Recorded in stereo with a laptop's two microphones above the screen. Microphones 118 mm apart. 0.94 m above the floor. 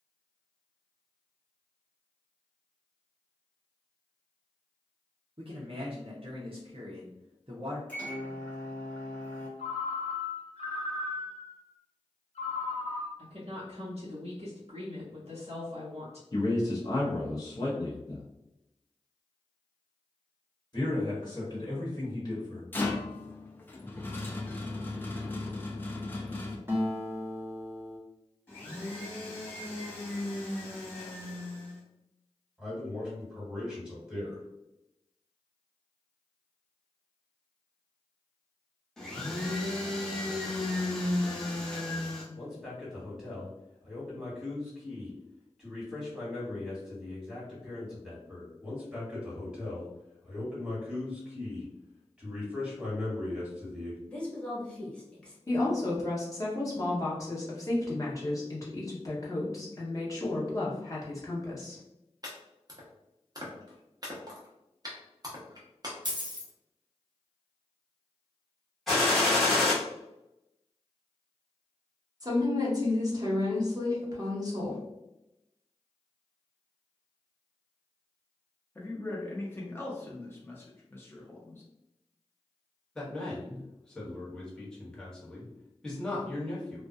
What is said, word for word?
We can imagine that during this period, the water I could not come to the weakest agreement with the self I want. He raised his eyebrows slightly at that. He also thrust several small boxes of safety matches into each of their coats and made sure Bluff had his compass. Something that seizes tyrannously upon the soul. "That man," said Lord Wisbeach impassively, "is not your nephew.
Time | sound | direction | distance
5.4 | a man speaking | 50° right (ahead or behind) | 0.6 m
7.9 | a microwave | 15° left (ahead or behind) | 1.2 m
9.6 | a ringtone | 65° left (ahead or behind) | 0.6 m
13.2 | a woman speaking | 60° right (ahead or behind) | 1.3 m
16.3 | a man speaking | 30° left (ahead or behind) | 0.7 m
20.7 | a man speaking | 35° left (ahead or behind) | 1.2 m
22.7 | a rattle | 15° left (ahead or behind) | 0.5 m
26.7 | a guitar | 20° right (ahead or behind) | 0.9 m
28.5 | a blender | 15° left (ahead or behind) | 0.8 m
32.6 | a man speaking | 5° right (ahead or behind) | 1.9 m
39.0 | a blender | 5° left (ahead or behind) | 0.6 m
42.4 | a man speaking | 5° right (ahead or behind) | 1.8 m
48.6 | a man speaking | 5° right (ahead or behind) | 1.8 m
54.1 | a woman speaking | 10° left (ahead or behind) | 0.7 m
55.5 | a woman speaking | 30° left (ahead or behind) | 0.6 m
62.2 | chopping | 35° right (ahead or behind) | 0.9 m
66.0 | a dropped coin | 35° right (ahead or behind) | 0.6 m
68.9 | a gunshot | centre (ahead or behind) | 1.2 m
72.2 | a woman speaking | 35° right (ahead or behind) | 1.2 m
78.8 | a man speaking | 20° left (ahead or behind) | 0.7 m
83.0 | a man speaking | 5° left (ahead or behind) | 1.3 m